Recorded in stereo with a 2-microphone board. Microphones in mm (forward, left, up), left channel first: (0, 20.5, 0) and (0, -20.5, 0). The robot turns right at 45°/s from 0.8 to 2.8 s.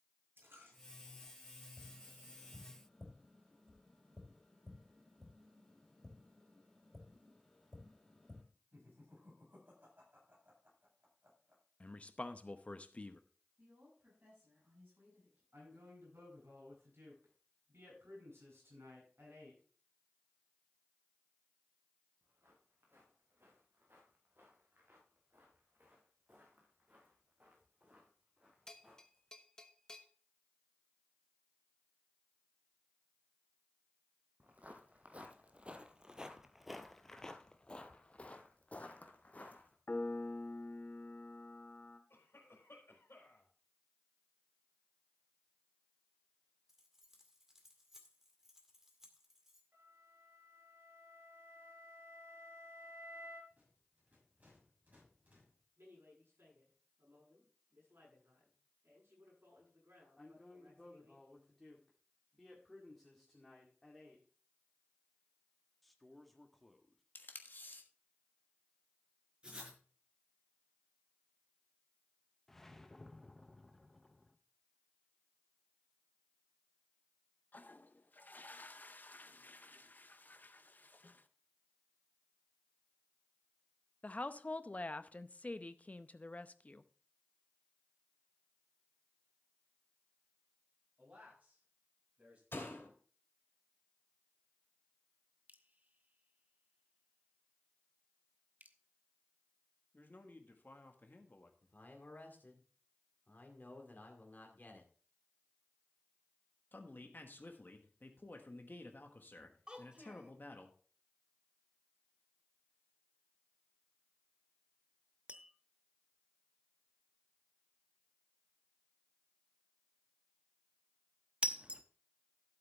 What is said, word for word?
I'm responsible for his fever. The old professor on his way to the. I'm going to Bougival with the Duke. Be at Prudence's tonight at eight. Many ladies fainted, among them Miss Liebenheim, and she would have fallen to the ground. I'm going to Bougival with the Duke. Be at Prudence's tonight at eight. Stores were closed. The household laughed, and Sadie came to the rescue. Alas, there's... There's no need to fly off the handle like that. If I am arrested, I know that I will not get it. Suddenly and swiftly, they poured from the gate of Alcocer okay. in a terrible battle.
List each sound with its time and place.
0.4 s a dropped coin: 60° right (ahead or behind), 8.5 m; by 1.3 s 80° right, 8.5 m
1.8 s tapping: 55° left (ahead or behind), 4.5 m; by 8.4 s 10° left (ahead or behind), 4.5 m
8.7 s laughter: 50° right (ahead or behind), 7.5 m
11.8 s a man speaking: 30° left (ahead or behind), 0.7 m
13.6 s a woman speaking: 50° right (ahead or behind), 6 m
15.5 s a man speaking: 75° right (ahead or behind), 8 m
22.2 s footsteps: 70° right (ahead or behind), 6 m; by 29.4 s 15° right (ahead or behind), 4 m
28.7 s a bell: 15° left (ahead or behind), 1.0 m
34.4 s footsteps: 35° right (ahead or behind), 1.9 m; by 39.8 s 40° left (ahead or behind), 2.5 m
39.9 s a piano: 40° left (ahead or behind), 1.0 m
42.1 s a cough: 80° left, 4 m
46.7 s keys jangling: 10° right (ahead or behind), 2.0 m
49.7 s a flute: 80° right, 6 m
53.5 s a rattle: 40° right (ahead or behind), 7 m
55.8 s a man speaking: 60° right (ahead or behind), 8.5 m
60.2 s a man speaking: 5° left (ahead or behind), 1.9 m
65.8 s a man speaking: 5° left (ahead or behind), 1.5 m
67.2 s tape being pulled: 50° left (ahead or behind), 1.3 m
69.4 s writing: 25° right (ahead or behind), 5.5 m
72.5 s a whoosh: 5° left (ahead or behind), 0.8 m
77.5 s a toilet flushing: 45° left (ahead or behind), 0.7 m
84.0 s a woman speaking: 35° left (ahead or behind), 0.6 m
91.0 s a man speaking: 40° right (ahead or behind), 6.5 m
92.5 s a door slam: 60° left (ahead or behind), 3.5 m
95.5 s dripping: 40° right (ahead or behind), 1.0 m
99.9 s a man speaking: 50° left (ahead or behind), 1.7 m
101.6 s a man speaking: 45° left (ahead or behind), 2 m
106.7 s a man speaking: 50° left (ahead or behind), 1.5 m
109.7 s a child speaking: 20° right (ahead or behind), 2.5 m
115.3 s tapping: 25° right (ahead or behind), 0.9 m
121.4 s breaking glass: 30° right (ahead or behind), 0.8 m